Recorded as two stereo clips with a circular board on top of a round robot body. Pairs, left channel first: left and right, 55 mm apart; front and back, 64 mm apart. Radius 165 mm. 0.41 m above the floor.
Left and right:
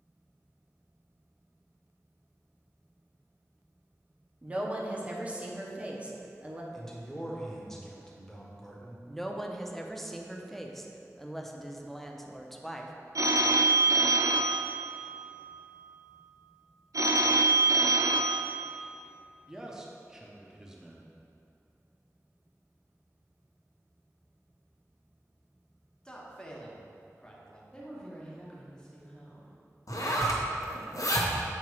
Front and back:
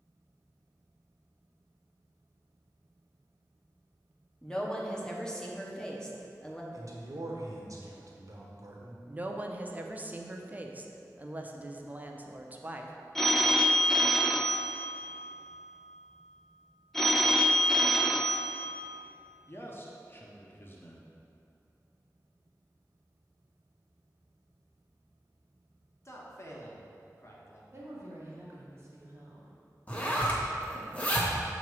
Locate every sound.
4.4 s a woman speaking: 65° right, 1.1 m
6.7 s a man speaking: 175° left, 1.3 m
9.1 s a woman speaking: 175° left, 0.8 m
13.2 s a phone ringing: 85° right, 0.5 m
19.5 s a man speaking: 15° right, 0.9 m
26.1 s a man speaking: 20° left, 1.4 m
27.7 s a woman speaking: 165° left, 1.8 m
29.9 s a zipper: 70° left, 0.8 m